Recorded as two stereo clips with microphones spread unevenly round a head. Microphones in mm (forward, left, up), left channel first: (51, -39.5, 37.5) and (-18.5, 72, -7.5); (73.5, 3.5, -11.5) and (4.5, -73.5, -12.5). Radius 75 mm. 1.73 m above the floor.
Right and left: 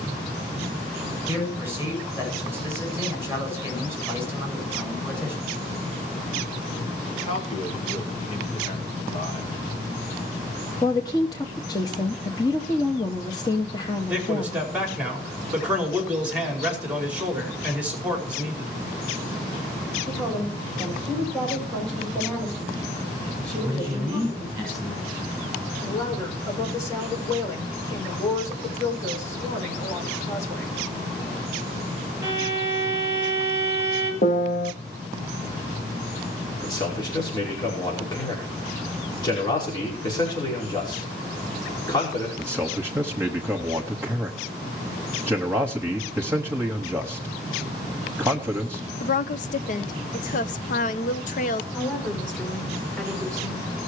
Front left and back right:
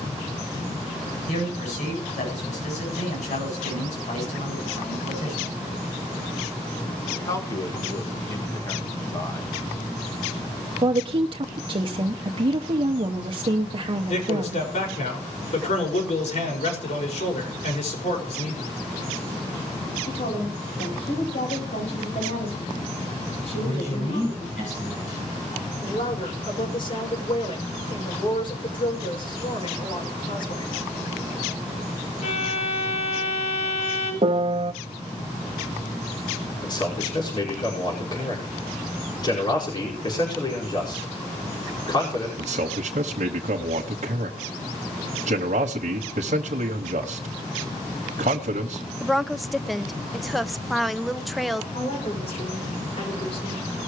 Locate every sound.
1.3 s a man speaking: 50° left, 8.5 m
7.2 s a man speaking: 10° right, 2.5 m
10.8 s a woman speaking: 105° right, 0.9 m
14.1 s a man speaking: 40° left, 5 m
20.1 s a woman speaking: 25° left, 10 m
23.6 s a man speaking: 50° left, 7 m
25.8 s a woman speaking: 10° left, 6 m
32.2 s a violin: 50° left, 4.5 m
34.2 s a piano: 100° right, 0.8 m
36.6 s a man speaking: straight ahead, 5 m
42.4 s a man speaking: 160° right, 1.0 m
49.0 s a woman speaking: 45° right, 0.9 m
51.7 s a woman speaking: 25° left, 7.5 m